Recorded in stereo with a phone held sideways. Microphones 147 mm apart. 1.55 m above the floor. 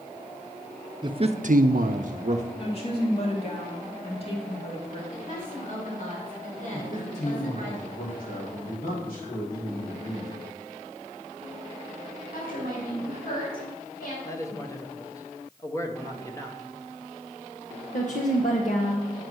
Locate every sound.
1.0 s a man speaking: 30° right (ahead or behind), 0.7 m; by 2.5 s 45° right (ahead or behind), 1.0 m
2.6 s a woman speaking: 45° left (ahead or behind), 2.5 m
5.1 s a woman speaking: 70° left (ahead or behind), 5.5 m
6.7 s a man speaking: 80° left, 5.5 m
12.3 s a woman speaking: 85° left, 5.5 m
14.2 s a woman speaking: 20° left (ahead or behind), 1.1 m
17.9 s a woman speaking: 60° left (ahead or behind), 1.1 m